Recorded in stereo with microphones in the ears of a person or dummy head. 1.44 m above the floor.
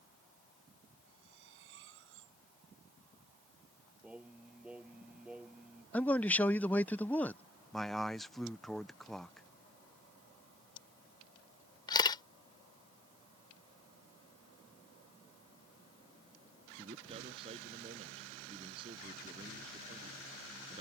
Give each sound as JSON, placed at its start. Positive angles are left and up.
{"t": 1.1, "sound": "cutlery clinking", "side_deg": -75}
{"t": 4.0, "sound": "singing", "side_deg": 0}
{"t": 5.9, "sound": "a man speaking", "side_deg": 10}
{"t": 7.7, "sound": "a man speaking", "side_deg": 0}
{"t": 11.9, "sound": "a camera shutter", "side_deg": 25}
{"t": 16.8, "sound": "a man speaking", "side_deg": -30}